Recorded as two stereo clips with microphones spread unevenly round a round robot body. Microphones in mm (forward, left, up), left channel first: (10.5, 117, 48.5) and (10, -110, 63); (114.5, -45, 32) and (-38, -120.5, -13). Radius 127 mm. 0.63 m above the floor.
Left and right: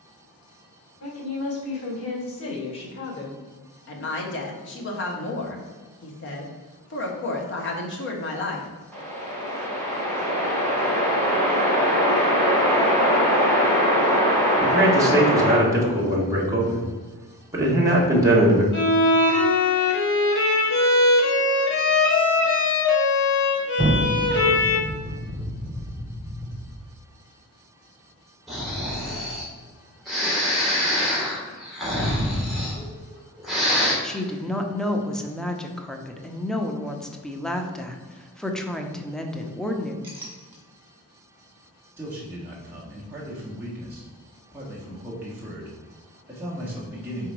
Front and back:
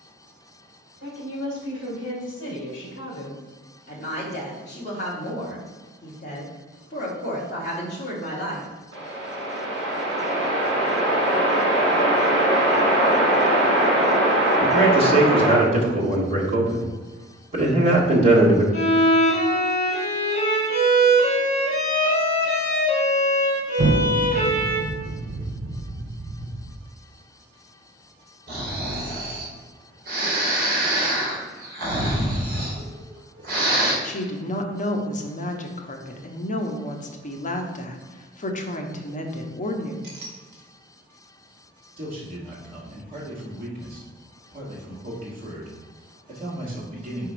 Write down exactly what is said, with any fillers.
You must be from Kansas City or Chicago. At my death, she will have more, he said, for of course I have insured my life. Apparently the safe was not a difficult one to break open, but it had not been done in a good She did not know it was a magic carpet, and no one wants to be laughed at for trying to mend an ordinary. Still she did not come, and partly from weakness, partly from hope deferred, I found myself beginning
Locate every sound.
1.0 s a woman speaking: 75° left, 3 m; by 3.4 s 50° left, 1.8 m
3.9 s a woman speaking: 90° left, 1.6 m
8.9 s a whoosh: 175° left, 1.9 m
14.6 s a man speaking: 165° right, 1.6 m
18.7 s a violin: 90° left, 1.4 m
23.8 s an explosion: straight behind, 0.7 m
28.5 s snoring: straight behind, 2.5 m
34.0 s a woman speaking: 10° left, 0.8 m
40.0 s a clink: 170° right, 2.5 m
42.0 s a man speaking: 170° right, 1.5 m